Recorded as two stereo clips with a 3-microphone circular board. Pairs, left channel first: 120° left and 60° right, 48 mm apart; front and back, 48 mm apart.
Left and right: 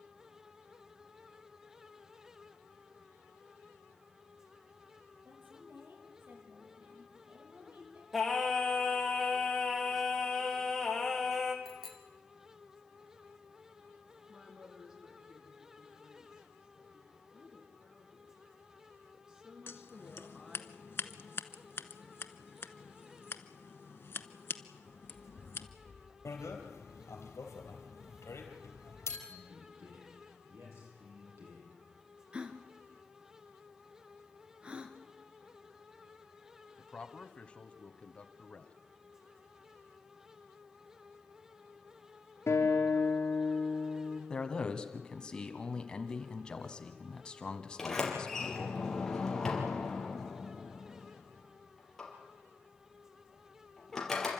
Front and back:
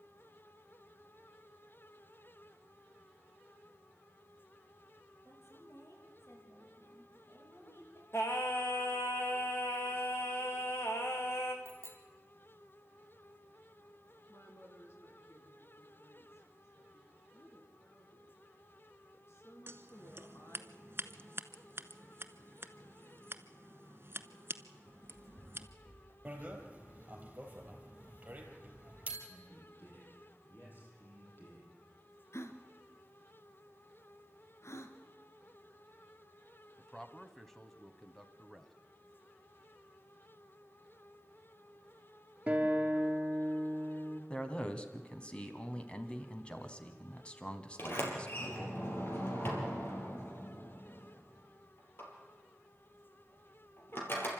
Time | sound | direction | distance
5.2 | a woman speaking | 20° right | 6 m
8.1 | singing | 30° left | 2.5 m
11.7 | a bicycle bell | 25° left | 2.5 m
14.3 | a woman speaking | 15° left | 3 m
19.7 | scissors | 150° left | 0.8 m
24.9 | running footsteps | 30° left | 5.5 m
26.2 | a bicycle bell | 120° left | 4 m
29.3 | a man speaking | 40° right | 8 m
32.3 | a gasp | 5° left | 1.5 m
36.8 | a man speaking | 80° left | 1.2 m
42.5 | a guitar | 110° left | 4 m
44.3 | a man speaking | 55° left | 1.6 m
47.8 | a sliding door | 40° left | 4.5 m